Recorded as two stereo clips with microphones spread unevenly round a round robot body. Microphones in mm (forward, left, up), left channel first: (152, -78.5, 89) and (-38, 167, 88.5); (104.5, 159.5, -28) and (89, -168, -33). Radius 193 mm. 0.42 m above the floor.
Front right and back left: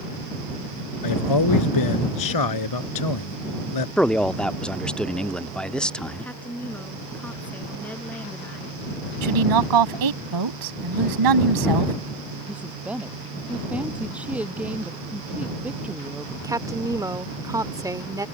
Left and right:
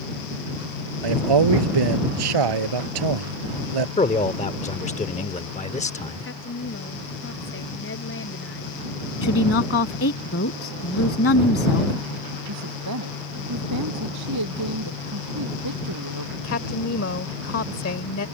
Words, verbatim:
I have always been shy about telling you that... Surely all that was understood in England by this time. Captain Nemo, Toxic, Ned Land about it. Should he knock off eight boats and lose none himself? Missus Bennet, who fancied she had gained a complete victory over... Captain Nemo, Toxic, Ned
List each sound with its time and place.
1.0 s a man speaking: 85° right
4.0 s a man speaking: 35° left
6.2 s a woman speaking: 35° left
9.2 s a woman speaking: 145° left
12.5 s a woman speaking: 145° right
16.4 s a woman speaking: 50° left